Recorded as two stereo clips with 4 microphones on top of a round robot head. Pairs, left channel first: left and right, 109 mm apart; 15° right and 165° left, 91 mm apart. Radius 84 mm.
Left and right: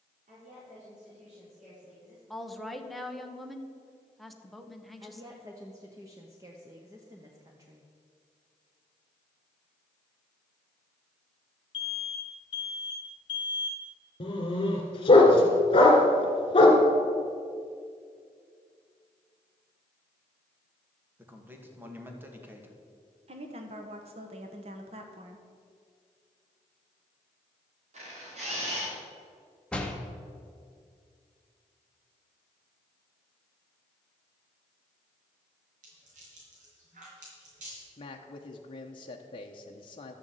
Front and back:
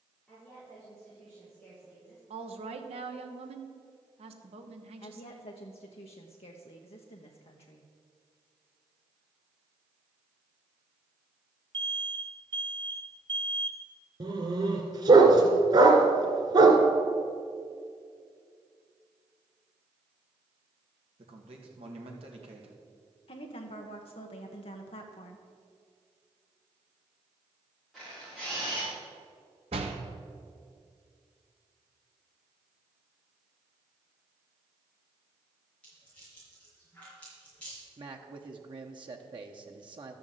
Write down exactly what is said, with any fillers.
All's right now, young woman? Asked the boatman As yet, anxiously. such institutions scarcely exist in this country. The complete monument dedicated. Henry Dunbar walked slowly up and down the platform. Mac, with his grim, set face and his silent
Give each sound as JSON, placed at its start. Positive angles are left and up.
{"t": 0.3, "sound": "a woman speaking", "azimuth_deg": -100, "distance_m": 4.5}
{"t": 2.3, "sound": "a woman speaking", "azimuth_deg": 180, "distance_m": 1.3}
{"t": 5.0, "sound": "a woman speaking", "azimuth_deg": -25, "distance_m": 1.0}
{"t": 11.7, "sound": "an alarm", "azimuth_deg": 135, "distance_m": 2.0}
{"t": 14.2, "sound": "a dog barking", "azimuth_deg": 130, "distance_m": 2.5}
{"t": 21.2, "sound": "a man speaking", "azimuth_deg": -160, "distance_m": 2.0}
{"t": 23.3, "sound": "a woman speaking", "azimuth_deg": -45, "distance_m": 1.3}
{"t": 27.9, "sound": "a camera shutter", "azimuth_deg": -105, "distance_m": 5.0}
{"t": 29.7, "sound": "a door slam", "azimuth_deg": 170, "distance_m": 1.4}
{"t": 35.8, "sound": "a rattle", "azimuth_deg": -95, "distance_m": 5.0}
{"t": 38.0, "sound": "a man speaking", "azimuth_deg": 135, "distance_m": 1.1}